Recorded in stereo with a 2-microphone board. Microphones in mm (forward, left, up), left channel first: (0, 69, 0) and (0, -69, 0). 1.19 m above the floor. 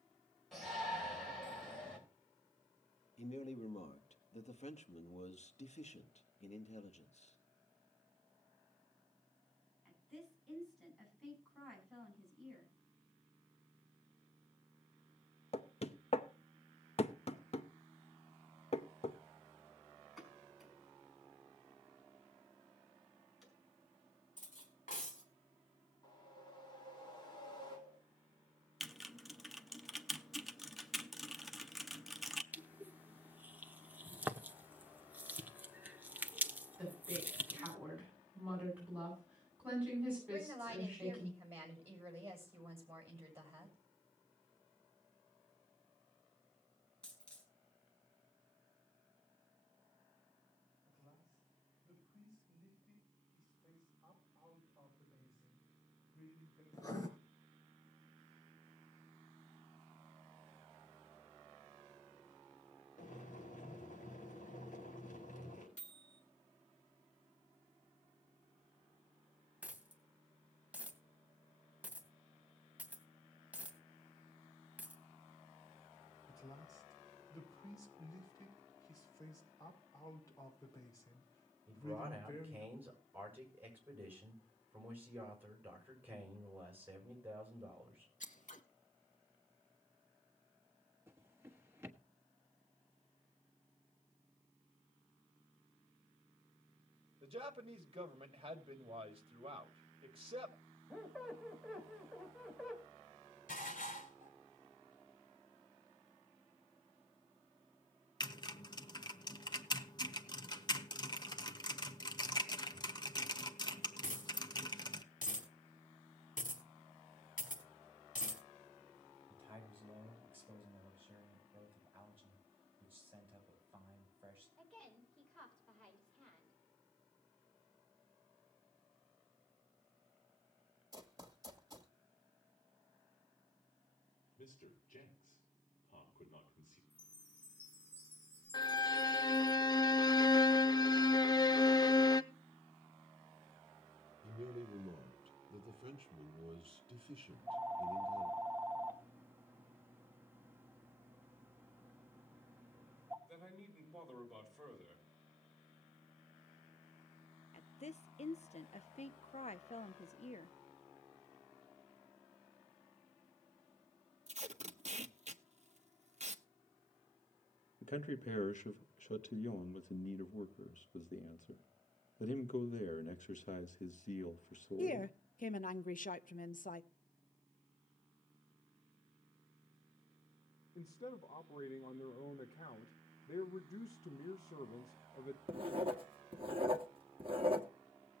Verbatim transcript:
He merely remarked that the Frenchman was deficient in intelligence. At this instant, a faint cry fell on his ear. The fake coward, muttered Bluff, clenching his fists and shaking. Bring the line in here, he commanded eagerly as he once more entered the hut. At last, the priest lifted his face up out of the basin, breathing painfully. At last, the priest lifted his face up out of the basin. He brought out Kane's Arctic expedition, from which the author, Doctor Kane, will ask seventy thousand dollars. The Japanese government had been wise throughout, except... exposing the luxuriant growth of algae, which sent up a fine, fresh... Again, he coughed behind his hand. Mister Jenks, Tom could not conceive. He merely remarked that the Frenchman was deficient in intelligence. That I needn't bother about further. At this instant, a faint cry fell on his ear. The country parish of Chatillon was in need of workers, was the answer. Let him go there and exercise his zeal for soul. Here came an angry shout from inside. Instead of operating on their own account, they are reduced to mere servants of it.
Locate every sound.
0.5 s a shout: centre (ahead or behind), 7 m; by 2.0 s 5° left (ahead or behind), 7 m
3.2 s a man speaking: 55° left (ahead or behind), 1.3 m
9.8 s a woman speaking: centre (ahead or behind), 8.5 m
15.5 s knocking: 50° left (ahead or behind), 0.7 m
20.2 s a pop: centre (ahead or behind), 5 m
24.4 s cutlery clinking: 70° left (ahead or behind), 1.8 m
26.0 s a whoosh: 30° left (ahead or behind), 3.5 m
28.8 s typing on a keyboard: centre (ahead or behind), 0.7 m
32.5 s crushing: 10° right (ahead or behind), 0.9 m
36.8 s a woman speaking: 10° right (ahead or behind), 9.5 m
40.3 s a woman speaking: 20° right (ahead or behind), 6.5 m
47.0 s a dropped coin: 5° left (ahead or behind), 5.5 m
50.9 s a man speaking: 5° right (ahead or behind), 6.5 m
56.7 s writing: 25° left (ahead or behind), 3.5 m
63.0 s boiling: 75° left (ahead or behind), 5 m
65.8 s a microwave: 65° left (ahead or behind), 1.5 m
69.6 s a dropped coin: 10° right (ahead or behind), 2 m
76.3 s a man speaking: 25° left (ahead or behind), 4.5 m
81.7 s a man speaking: 15° right (ahead or behind), 6.5 m
88.2 s scissors: 70° left (ahead or behind), 1.7 m
91.1 s a drawer: 15° right (ahead or behind), 1.2 m
97.2 s a man speaking: 45° right (ahead or behind), 2.5 m
100.9 s a squeak: centre (ahead or behind), 2.5 m
103.5 s dishes clattering: 85° left, 4 m
108.2 s typing on a keyboard: 35° left (ahead or behind), 1.1 m
114.0 s a dropped coin: 75° left (ahead or behind), 5 m
119.3 s a man speaking: 15° right (ahead or behind), 8 m
124.6 s a woman speaking: 5° left (ahead or behind), 5.5 m
130.9 s running footsteps: 25° right (ahead or behind), 1.8 m
134.4 s a man speaking: 80° left, 3 m
136.9 s a chime: 15° right (ahead or behind), 5 m
138.5 s a violin: 30° left (ahead or behind), 0.6 m
144.2 s a man speaking: 45° right (ahead or behind), 3 m
147.3 s a phone ringing: 15° right (ahead or behind), 1.1 m
153.3 s a man speaking: centre (ahead or behind), 5.5 m
157.5 s a woman speaking: 55° left (ahead or behind), 0.5 m
164.3 s tape being pulled: 55° right (ahead or behind), 0.9 m
167.8 s a man speaking: 65° left (ahead or behind), 1.2 m
174.8 s a woman speaking: 80° left, 0.7 m
180.8 s a man speaking: 55° left (ahead or behind), 0.9 m
185.5 s writing: 40° right (ahead or behind), 1.6 m